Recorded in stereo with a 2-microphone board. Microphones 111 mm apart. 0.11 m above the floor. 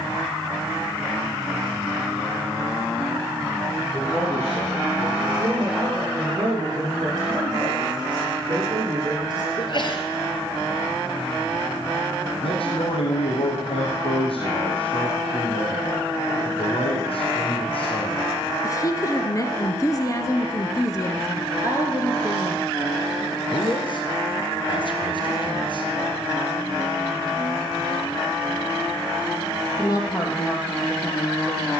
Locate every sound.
3.9 s a man speaking: 10° left (ahead or behind), 6.5 m; by 5.3 s centre (ahead or behind), 8.5 m
5.4 s a woman speaking: 40° right (ahead or behind), 7 m
9.6 s a sneeze: 50° left (ahead or behind), 2.5 m
12.4 s a man speaking: 65° left (ahead or behind), 4.5 m
18.6 s a woman speaking: 35° left (ahead or behind), 1.3 m
23.5 s a man speaking: 55° left (ahead or behind), 2.5 m
29.8 s a woman speaking: 40° left (ahead or behind), 3 m